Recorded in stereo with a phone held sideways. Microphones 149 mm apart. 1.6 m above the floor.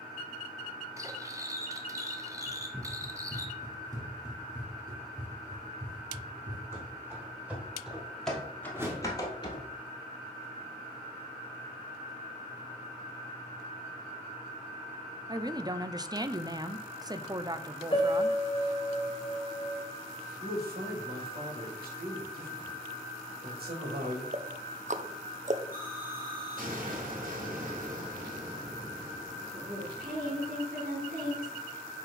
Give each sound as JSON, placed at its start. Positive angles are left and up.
{"t": 1.0, "sound": "cutlery clinking", "side_deg": -20, "distance_m": 0.8}
{"t": 2.5, "sound": "running footsteps", "side_deg": -25, "distance_m": 2.0}
{"t": 6.7, "sound": "running footsteps", "side_deg": -15, "distance_m": 3.0}
{"t": 8.7, "sound": "a whoosh", "side_deg": -15, "distance_m": 1.4}
{"t": 15.3, "sound": "a woman speaking", "side_deg": -25, "distance_m": 0.5}
{"t": 17.9, "sound": "a piano", "side_deg": 35, "distance_m": 1.2}
{"t": 20.4, "sound": "a man speaking", "side_deg": -80, "distance_m": 2.5}
{"t": 24.3, "sound": "ticking", "side_deg": -50, "distance_m": 0.5}
{"t": 25.7, "sound": "an explosion", "side_deg": -65, "distance_m": 2.5}
{"t": 29.5, "sound": "a woman speaking", "side_deg": -75, "distance_m": 4.5}